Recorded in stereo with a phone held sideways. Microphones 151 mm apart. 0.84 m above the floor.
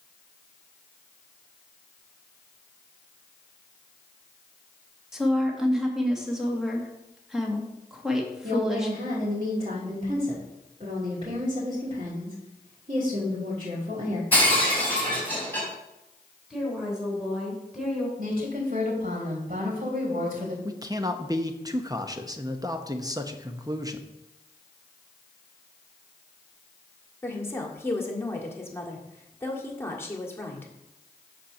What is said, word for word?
So our unhappiness is over. I'm quite The old man foolish. had in the meantime been pensive, but on the appearance of his companions, he assumed a more cheerful air. Dear wise old boy, dare you? Nature conferred upon them bountiful rewards for the. We cannot be too cautious in adopting such a conclusion. For himself, he was annoyed at his mother, though he thought she was right.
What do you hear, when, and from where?
5.1 s a woman speaking: 5° right (ahead or behind), 1.6 m
8.4 s a woman speaking: 45° right (ahead or behind), 3 m
14.3 s breaking glass: 10° left (ahead or behind), 4 m
16.5 s a woman speaking: 5° right (ahead or behind), 3.5 m
18.2 s a woman speaking: 60° right (ahead or behind), 3.5 m
20.6 s a man speaking: 25° right (ahead or behind), 0.7 m
27.2 s a woman speaking: 15° left (ahead or behind), 1.7 m